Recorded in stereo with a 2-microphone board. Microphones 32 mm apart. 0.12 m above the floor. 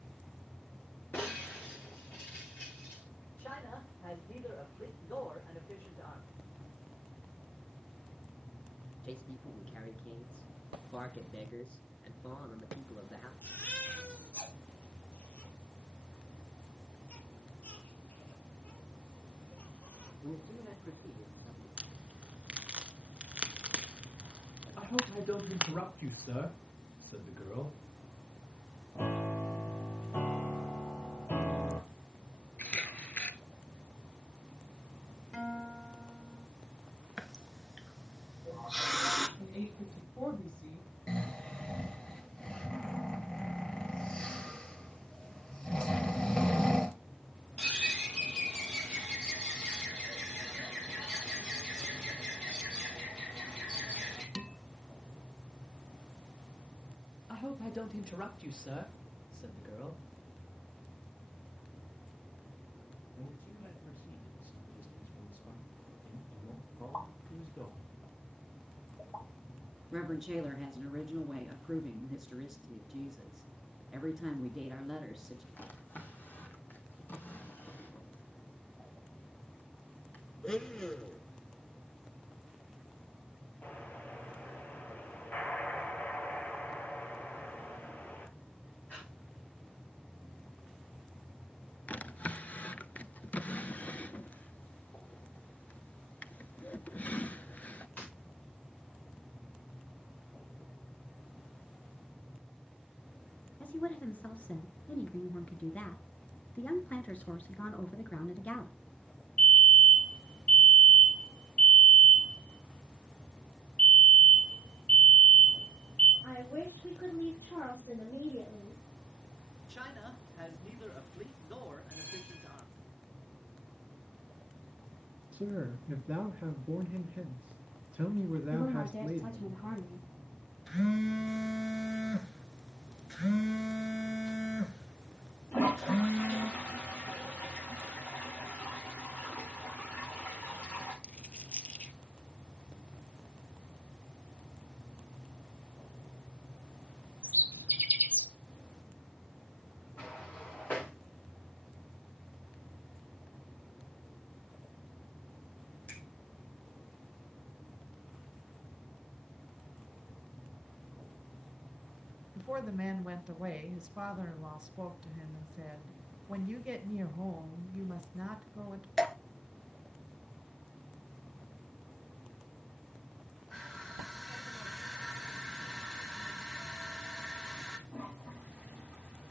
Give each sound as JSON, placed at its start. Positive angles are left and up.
{"t": 1.1, "sound": "breaking glass", "side_deg": 80, "distance_m": 6.5}
{"t": 3.4, "sound": "a man speaking", "side_deg": 65, "distance_m": 6.0}
{"t": 9.0, "sound": "a man speaking", "side_deg": 35, "distance_m": 1.6}
{"t": 13.4, "sound": "a baby crying", "side_deg": 55, "distance_m": 2.5}
{"t": 20.2, "sound": "a man speaking", "side_deg": 75, "distance_m": 7.5}
{"t": 21.8, "sound": "a crack", "side_deg": -35, "distance_m": 0.7}
{"t": 24.8, "sound": "a man speaking", "side_deg": 50, "distance_m": 2.5}
{"t": 28.9, "sound": "a piano", "side_deg": 65, "distance_m": 1.7}
{"t": 32.6, "sound": "a camera shutter", "side_deg": 45, "distance_m": 0.9}
{"t": 35.3, "sound": "a guitar", "side_deg": 10, "distance_m": 1.8}
{"t": 37.2, "sound": "a running tap", "side_deg": -5, "distance_m": 0.9}
{"t": 39.4, "sound": "a woman speaking", "side_deg": 40, "distance_m": 4.5}
{"t": 41.1, "sound": "snoring", "side_deg": 25, "distance_m": 1.2}
{"t": 47.6, "sound": "a bird", "side_deg": 35, "distance_m": 2.5}
{"t": 54.4, "sound": "dishes clattering", "side_deg": 10, "distance_m": 0.8}
{"t": 57.3, "sound": "a man speaking", "side_deg": 25, "distance_m": 2.5}
{"t": 63.2, "sound": "a man speaking", "side_deg": 60, "distance_m": 3.0}
{"t": 66.9, "sound": "a pop", "side_deg": 70, "distance_m": 4.0}
{"t": 69.9, "sound": "a woman speaking", "side_deg": -10, "distance_m": 1.7}
{"t": 75.6, "sound": "a drawer", "side_deg": 80, "distance_m": 1.6}
{"t": 80.4, "sound": "a blender", "side_deg": 20, "distance_m": 0.9}
{"t": 83.6, "sound": "an explosion", "side_deg": 60, "distance_m": 1.8}
{"t": 88.9, "sound": "breathing", "side_deg": 75, "distance_m": 7.5}
{"t": 91.9, "sound": "a drawer", "side_deg": 50, "distance_m": 0.5}
{"t": 98.0, "sound": "breaking glass", "side_deg": 70, "distance_m": 6.0}
{"t": 103.6, "sound": "a woman speaking", "side_deg": 45, "distance_m": 1.8}
{"t": 109.4, "sound": "a fire alarm", "side_deg": 45, "distance_m": 4.5}
{"t": 116.2, "sound": "a woman speaking", "side_deg": 70, "distance_m": 3.5}
{"t": 119.7, "sound": "a man speaking", "side_deg": -15, "distance_m": 1.8}
{"t": 121.9, "sound": "a bell", "side_deg": 65, "distance_m": 5.5}
{"t": 125.3, "sound": "a man speaking", "side_deg": -30, "distance_m": 1.4}
{"t": 128.5, "sound": "a woman speaking", "side_deg": 40, "distance_m": 5.0}
{"t": 130.7, "sound": "a phone buzzing", "side_deg": -5, "distance_m": 1.1}
{"t": 135.5, "sound": "a toilet flushing", "side_deg": 80, "distance_m": 5.0}
{"t": 141.0, "sound": "a dropped coin", "side_deg": 35, "distance_m": 0.7}
{"t": 147.2, "sound": "a bird", "side_deg": -50, "distance_m": 0.8}
{"t": 150.0, "sound": "a sliding door", "side_deg": 75, "distance_m": 5.5}
{"t": 155.9, "sound": "a finger snap", "side_deg": 55, "distance_m": 4.0}
{"t": 162.3, "sound": "a woman speaking", "side_deg": -25, "distance_m": 2.0}
{"t": 169.0, "sound": "dripping", "side_deg": 0, "distance_m": 1.0}
{"t": 173.5, "sound": "crushing", "side_deg": 20, "distance_m": 1.8}
{"t": 177.9, "sound": "a toilet flushing", "side_deg": 65, "distance_m": 6.5}